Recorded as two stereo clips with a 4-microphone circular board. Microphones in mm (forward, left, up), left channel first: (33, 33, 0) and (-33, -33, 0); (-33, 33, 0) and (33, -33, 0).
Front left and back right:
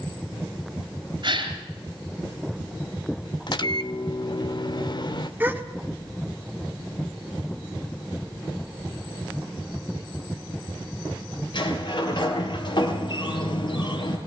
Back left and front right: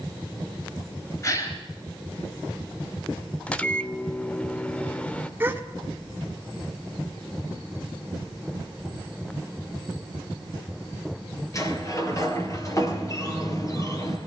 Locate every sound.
1.2 s a gasp: 170° right, 3.5 m
3.5 s a microwave: 60° left, 1.0 m
5.4 s a gasp: 85° right, 1.4 m
11.5 s a sliding door: 80° left, 4 m